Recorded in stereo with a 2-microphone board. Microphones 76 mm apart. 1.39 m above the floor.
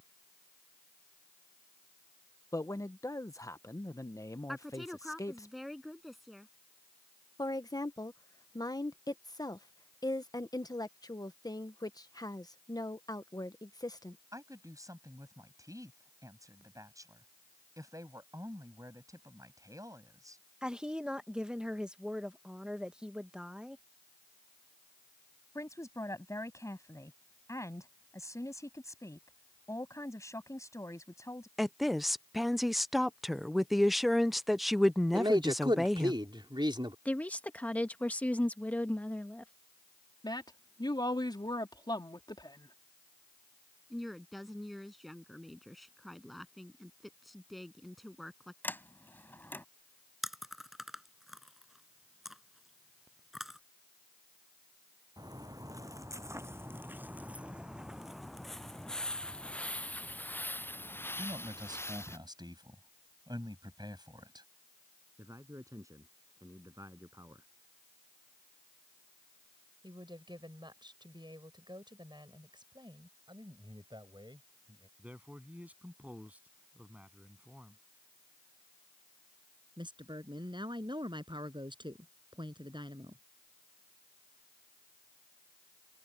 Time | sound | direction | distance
2.5 | a man speaking | 45° left (ahead or behind) | ?
4.5 | a woman speaking | centre (ahead or behind) | ?
7.4 | a woman speaking | 55° left (ahead or behind) | ?
14.3 | a woman speaking | 45° right (ahead or behind) | ?
20.6 | a woman speaking | 10° right (ahead or behind) | ?
25.6 | a man speaking | 40° left (ahead or behind) | ?
31.6 | a woman speaking | centre (ahead or behind) | ?
35.1 | a man speaking | 85° right | ?
37.0 | a woman speaking | 20° left (ahead or behind) | ?
40.2 | a woman speaking | 65° left (ahead or behind) | ?
43.9 | a woman speaking | centre (ahead or behind) | ?
48.6 | a sliding door | 25° left (ahead or behind) | ?
50.2 | chewing | 5° right (ahead or behind) | ?
55.2 | footsteps | 55° right (ahead or behind) | ?
61.2 | a man speaking | 65° right (ahead or behind) | ?
65.2 | a man speaking | 45° right (ahead or behind) | ?
69.8 | a woman speaking | 80° right | ?
73.3 | a man speaking | 85° right | ?
75.0 | a man speaking | 20° right (ahead or behind) | ?
79.8 | a woman speaking | 85° right | ?